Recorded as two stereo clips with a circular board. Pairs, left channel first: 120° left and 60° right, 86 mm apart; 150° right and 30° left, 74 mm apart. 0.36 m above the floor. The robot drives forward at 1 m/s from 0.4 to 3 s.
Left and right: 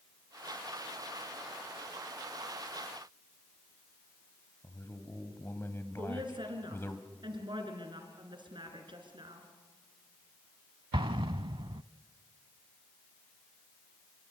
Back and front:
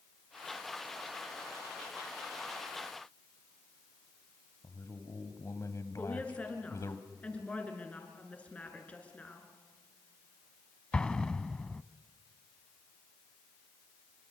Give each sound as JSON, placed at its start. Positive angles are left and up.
{"t": 4.6, "sound": "a man speaking", "azimuth_deg": 175, "distance_m": 2.5}
{"t": 6.0, "sound": "a woman speaking", "azimuth_deg": -80, "distance_m": 6.0}
{"t": 10.9, "sound": "an explosion", "azimuth_deg": -75, "distance_m": 0.6}